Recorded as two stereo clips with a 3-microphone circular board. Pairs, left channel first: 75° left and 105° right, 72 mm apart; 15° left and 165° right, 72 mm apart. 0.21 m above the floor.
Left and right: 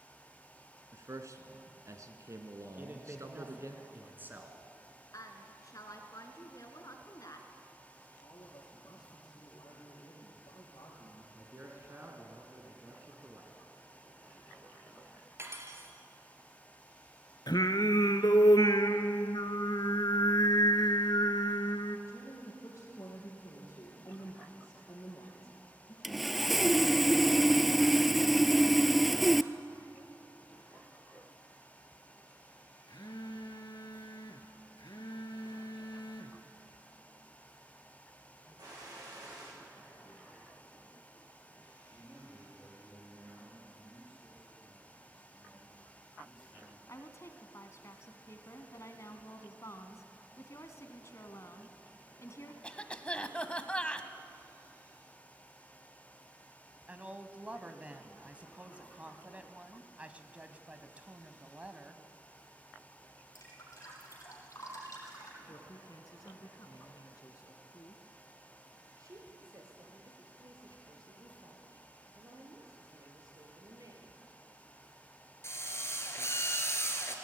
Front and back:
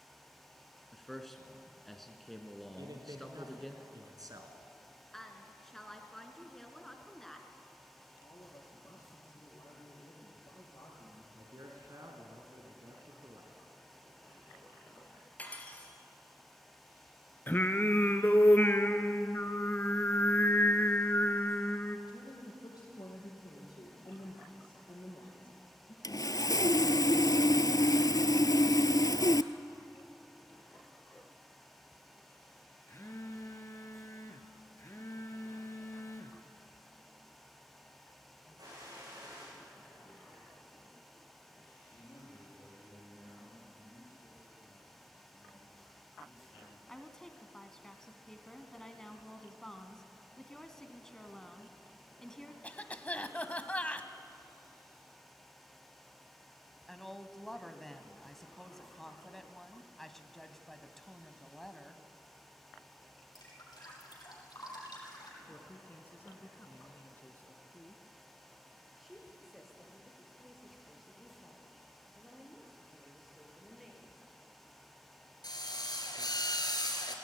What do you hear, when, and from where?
0.9 s a man speaking: 75° right, 1.9 m
2.8 s a man speaking: 165° right, 2.5 m
5.1 s a woman speaking: 100° left, 2.5 m
8.2 s a man speaking: 55° left, 5.5 m
11.3 s a man speaking: 160° right, 2 m
15.4 s cutlery clinking: 55° right, 2.5 m
17.5 s singing: 75° left, 1.1 m
22.1 s a woman speaking: 30° left, 6 m
26.0 s sawing: 15° right, 0.7 m
32.9 s a phone buzzing: 65° left, 1.6 m
38.6 s a gunshot: 135° right, 9 m
41.9 s a man speaking: 25° right, 9 m
46.9 s a woman speaking: 95° left, 1.6 m
52.6 s a cough: 35° left, 1.0 m
56.9 s a woman speaking: 70° right, 1.2 m
63.4 s dripping: 35° left, 6 m
65.5 s a man speaking: 70° left, 1.7 m
69.0 s a woman speaking: 75° right, 4 m
75.4 s a drill: 25° left, 2.5 m